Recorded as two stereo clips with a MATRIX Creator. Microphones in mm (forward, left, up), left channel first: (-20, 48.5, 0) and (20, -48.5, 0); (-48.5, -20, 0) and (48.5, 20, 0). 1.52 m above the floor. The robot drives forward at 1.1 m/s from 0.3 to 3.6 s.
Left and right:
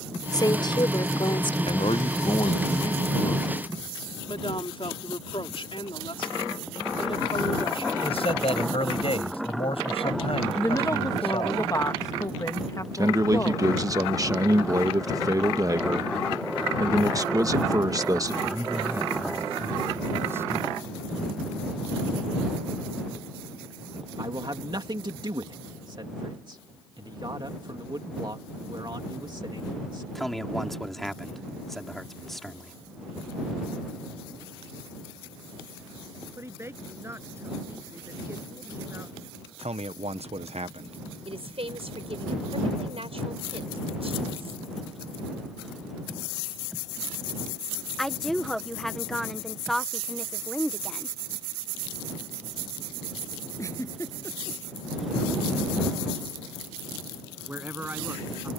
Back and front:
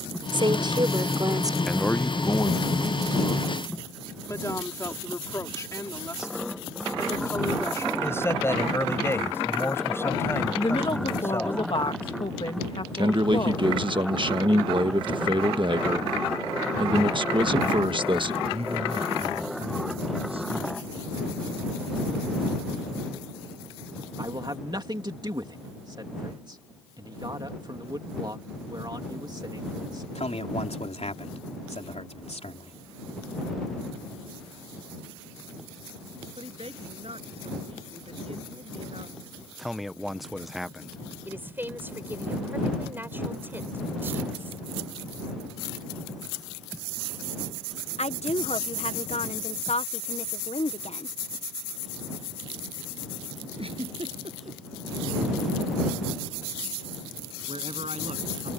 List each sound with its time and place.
0.3 s a woman speaking: 60° left; by 1.6 s 75° left
1.7 s a man speaking: 115° left; by 3.6 s 165° left
4.3 s a woman speaking: 140° left
8.0 s a man speaking: 135° left
10.5 s a woman speaking: 170° left
12.9 s a man speaking: 15° right
18.4 s a man speaking: straight ahead
24.2 s a man speaking: 25° right
30.1 s a man speaking: 160° right
36.4 s a woman speaking: 5° right
39.6 s a man speaking: 65° right
41.2 s a woman speaking: 50° right
48.0 s a woman speaking: 160° right
53.6 s a giggle: 50° left
57.5 s a man speaking: 5° left